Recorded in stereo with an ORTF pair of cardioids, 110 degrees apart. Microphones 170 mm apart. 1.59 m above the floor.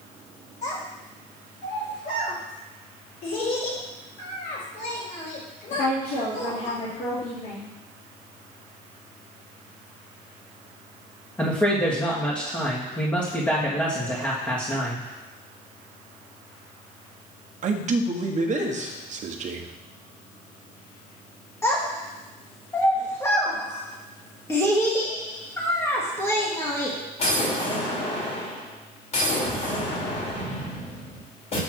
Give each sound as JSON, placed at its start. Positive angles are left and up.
{"t": 0.6, "sound": "a child speaking", "azimuth_deg": 40, "distance_m": 2.0}
{"t": 5.7, "sound": "a woman speaking", "azimuth_deg": 50, "distance_m": 3.0}
{"t": 11.4, "sound": "a man speaking", "azimuth_deg": 10, "distance_m": 1.9}
{"t": 17.6, "sound": "a man speaking", "azimuth_deg": -45, "distance_m": 1.3}
{"t": 21.6, "sound": "a child speaking", "azimuth_deg": 15, "distance_m": 1.8}
{"t": 27.2, "sound": "an explosion", "azimuth_deg": 40, "distance_m": 3.0}